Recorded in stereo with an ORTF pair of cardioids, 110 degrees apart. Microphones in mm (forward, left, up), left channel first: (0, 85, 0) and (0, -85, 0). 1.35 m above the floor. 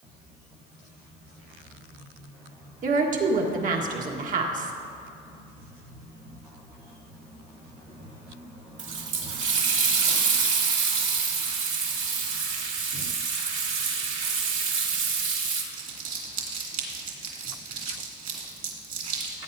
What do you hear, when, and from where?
2.8 s a woman speaking: 50° right, 1.5 m
8.8 s a running tap: 50° right, 2 m
15.7 s crumpling: 50° right, 2.5 m